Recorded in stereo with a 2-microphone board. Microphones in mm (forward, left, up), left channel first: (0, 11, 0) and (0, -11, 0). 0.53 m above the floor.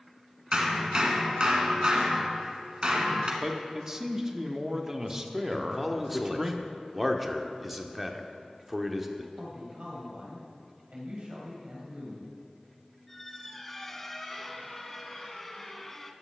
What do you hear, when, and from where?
0.5 s hammering: 45° right (ahead or behind), 1.4 m
3.4 s a man speaking: 25° right (ahead or behind), 0.8 m
5.5 s a man speaking: 10° right (ahead or behind), 0.9 m
9.4 s a man speaking: 55° right (ahead or behind), 3 m
13.1 s a squeak: 15° left (ahead or behind), 0.7 m